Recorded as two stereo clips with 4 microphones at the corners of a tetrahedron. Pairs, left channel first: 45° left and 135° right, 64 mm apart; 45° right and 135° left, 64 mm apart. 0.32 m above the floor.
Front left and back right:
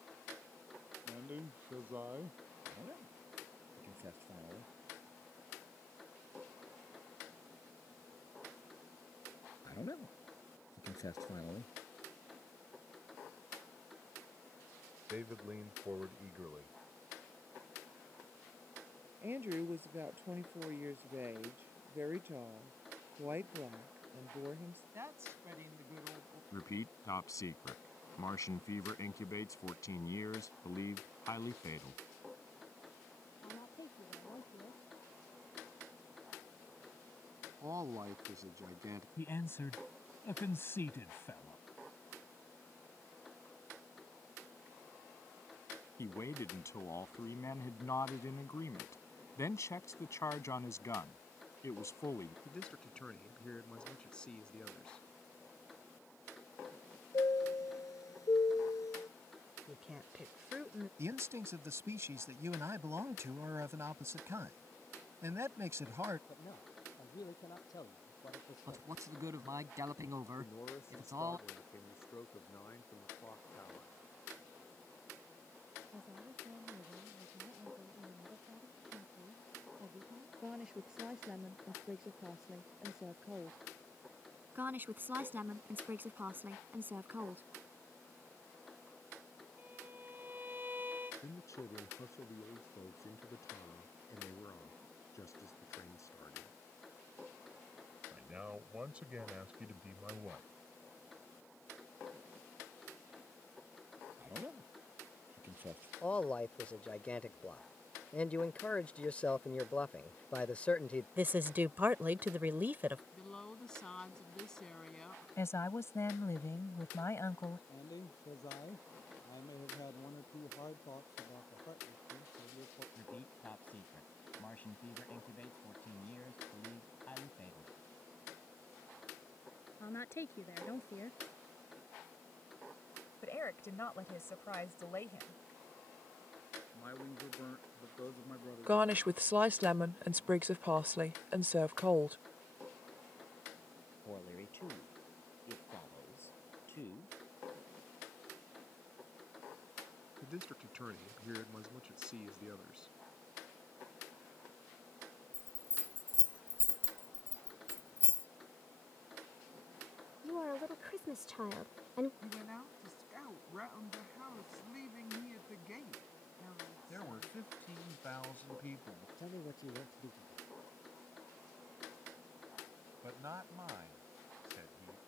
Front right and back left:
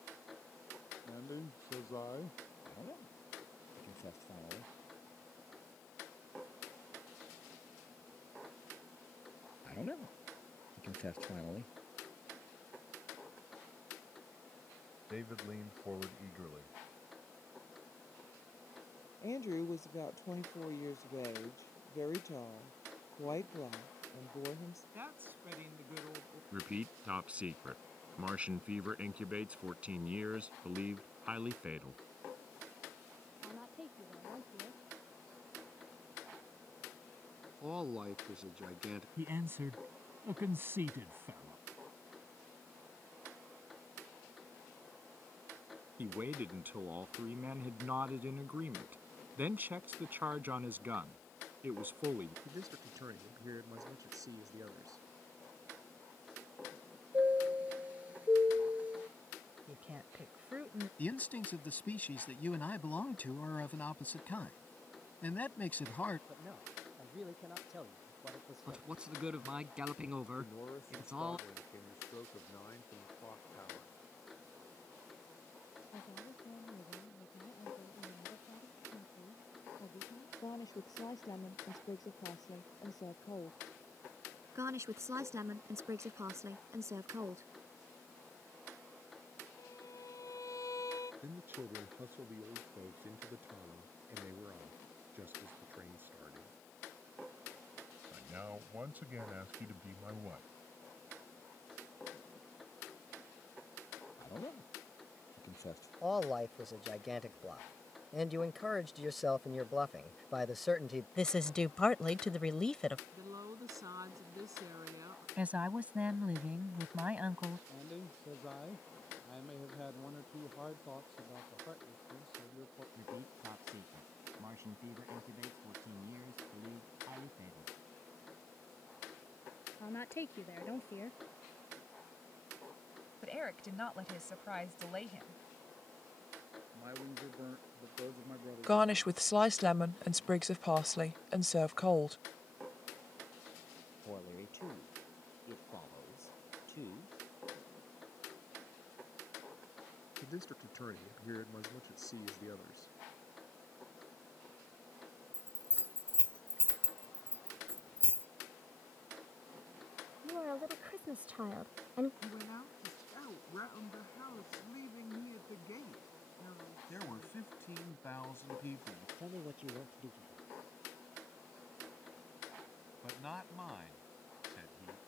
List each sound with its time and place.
1.1 s a man speaking: 75° right
2.6 s a man speaking: 85° right
9.6 s a man speaking: 25° left
15.1 s a man speaking: 155° right
19.2 s a woman speaking: 80° right
24.9 s a woman speaking: 175° right
26.5 s a man speaking: 65° left
33.4 s a woman speaking: 55° left
37.6 s a man speaking: 150° right
39.2 s a man speaking: 90° left
46.0 s a man speaking: 80° left
52.5 s a man speaking: 120° left
57.1 s a chime: 65° left
59.7 s a woman speaking: 160° left
61.0 s a man speaking: 105° right
66.3 s a man speaking: 50° left
68.7 s a man speaking: 155° right
70.4 s a man speaking: straight ahead
75.9 s a woman speaking: 75° right
80.4 s a woman speaking: 55° right
84.5 s a woman speaking: 170° left
89.6 s a violin: 75° right
91.2 s a man speaking: 80° left
98.1 s a man speaking: 170° left
104.2 s a man speaking: 70° right
106.0 s a man speaking: 50° left
111.2 s a woman speaking: 115° right
113.1 s a woman speaking: 125° left
115.4 s a woman speaking: 75° left
117.7 s a man speaking: 40° left
123.0 s a man speaking: 105° left
129.8 s a woman speaking: straight ahead
133.2 s a woman speaking: 35° left
136.7 s a man speaking: 100° left
138.7 s a woman speaking: 145° right
144.1 s a man speaking: 5° right
150.2 s a man speaking: 55° right
155.3 s a bell: 95° left
160.2 s a woman speaking: 155° left
162.2 s a woman speaking: 45° right
166.9 s a man speaking: 5° right
169.2 s a man speaking: 65° left
173.0 s a man speaking: 145° right